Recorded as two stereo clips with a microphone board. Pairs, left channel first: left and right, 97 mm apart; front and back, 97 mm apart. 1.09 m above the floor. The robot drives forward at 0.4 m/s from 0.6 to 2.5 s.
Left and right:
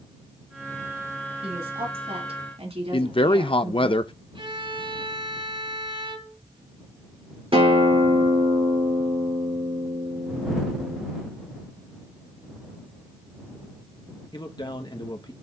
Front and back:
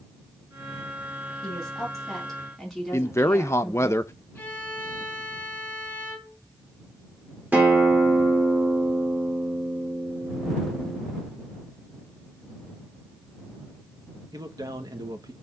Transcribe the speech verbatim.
He is upset, and he doesn't In very care. hot weather, he looked down into a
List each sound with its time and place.
1.4 s a woman speaking: 85° right, 3.5 m; by 3.9 s 90° right, 3.5 m
2.9 s a man speaking: 60° left, 0.7 m
4.3 s a violin: 75° right, 1.7 m
7.5 s a guitar: 110° right, 3 m
14.3 s a man speaking: 130° left, 1.3 m